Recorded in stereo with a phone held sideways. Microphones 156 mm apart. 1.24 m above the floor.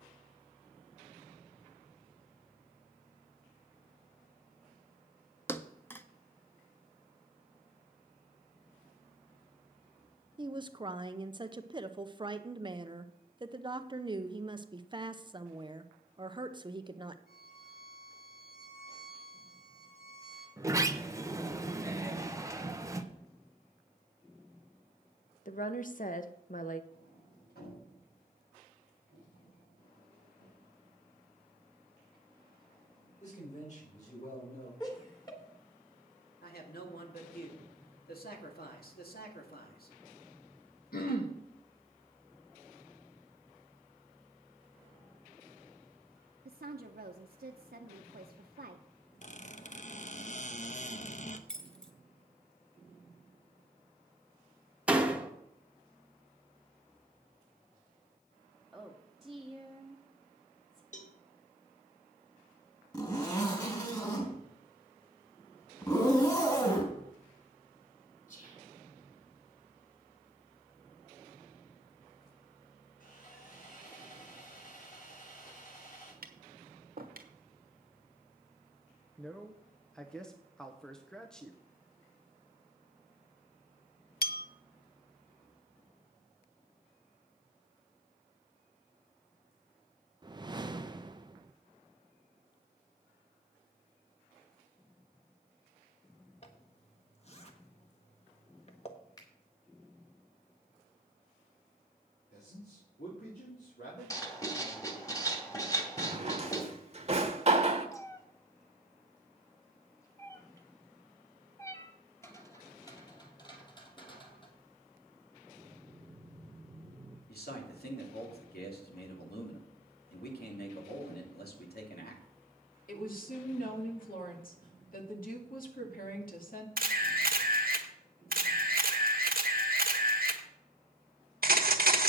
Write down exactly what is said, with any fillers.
He was crying in such a pitiful, frightened manner that the doctor knew he must be fast somewhere or hurt so he could not. The runner said, "My leg." This convention, as you well know. I have no one but you. The sacrifice, the sacrifice. Cassandra rose and stood suddenly poised for flight. Oh dear. No, I guess I'll first scratch you. Pheasants, wood pigeons, rabbits. Besides, the thing that bolts the gas is made of aluminum, and we can't make a hole in it unless we take an axe. It was soon known in Florence that the Duke was preparing to send...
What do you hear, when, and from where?
5.5 s a thud: 15° left (ahead or behind), 0.7 m
10.4 s a woman speaking: 30° right (ahead or behind), 0.7 m
17.3 s a violin: 90° left, 6.5 m
20.6 s a sliding door: 20° right (ahead or behind), 0.8 m
25.4 s a woman speaking: 60° left (ahead or behind), 0.8 m
26.9 s a sliding door: 85° left, 7 m
33.2 s a man speaking: 50° left (ahead or behind), 5.5 m
34.8 s laughter: 25° left (ahead or behind), 3 m
36.4 s a man speaking: 75° left (ahead or behind), 2 m
40.9 s throat clearing: 70° left (ahead or behind), 1.6 m
46.5 s a woman speaking: 80° right, 0.8 m
49.2 s a squeak: 50° left (ahead or behind), 0.8 m
51.5 s keys jangling: 5° left (ahead or behind), 1.1 m
54.9 s a door slam: 10° right (ahead or behind), 1.0 m
58.7 s a woman speaking: centre (ahead or behind), 1.0 m
60.9 s a cowbell: 50° left (ahead or behind), 1.1 m
62.9 s a zipper: 25° left (ahead or behind), 4 m
68.3 s whispering: 55° left (ahead or behind), 5 m
73.0 s sawing: 65° left (ahead or behind), 5 m
76.2 s tapping: 70° right (ahead or behind), 1.2 m
79.2 s a man speaking: 5° left (ahead or behind), 0.9 m
84.2 s a bell: 75° left (ahead or behind), 0.6 m
90.2 s a whoosh: 30° right (ahead or behind), 0.6 m
96.4 s a zipper: 40° left (ahead or behind), 1.3 m
99.2 s a finger snap: 25° left (ahead or behind), 2.5 m
102.3 s a man speaking: 85° left, 3 m
104.1 s writing: 20° left (ahead or behind), 2 m
106.0 s a drawer: 40° right (ahead or behind), 1.2 m
107.9 s a cat meowing: 20° left (ahead or behind), 0.9 m
112.2 s footsteps: 15° left (ahead or behind), 1.8 m; by 114.5 s 35° left (ahead or behind), 3 m
115.6 s breathing: 15° right (ahead or behind), 1.1 m
117.3 s a man speaking: 85° left, 2.5 m
122.9 s a woman speaking: 65° left (ahead or behind), 2 m
126.8 s a camera shutter: 70° right (ahead or behind), 1.2 m